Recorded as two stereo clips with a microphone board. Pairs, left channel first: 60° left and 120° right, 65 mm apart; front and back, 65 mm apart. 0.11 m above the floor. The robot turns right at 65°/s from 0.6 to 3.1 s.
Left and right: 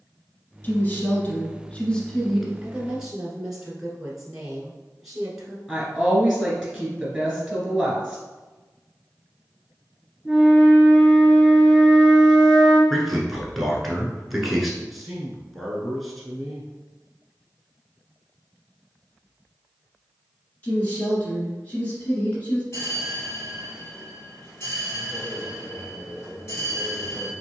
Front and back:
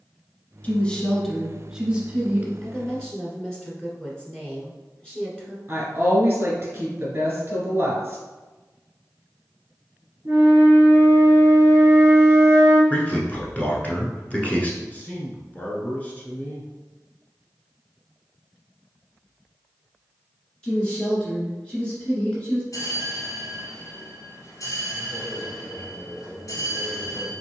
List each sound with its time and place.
0.6 s a woman speaking: 35° left, 1.3 m; by 2.5 s 160° left, 1.3 m
2.6 s a woman speaking: 85° right, 1.2 m; by 5.6 s 50° right, 1.2 m
5.7 s a woman speaking: 150° left, 1.8 m
10.2 s a flute: 150° left, 1.8 m
12.9 s a man speaking: 35° right, 1.2 m
14.8 s a man speaking: 35° right, 1.4 m
20.6 s a woman speaking: 55° left, 1.7 m
22.7 s a bell: 20° left, 1.9 m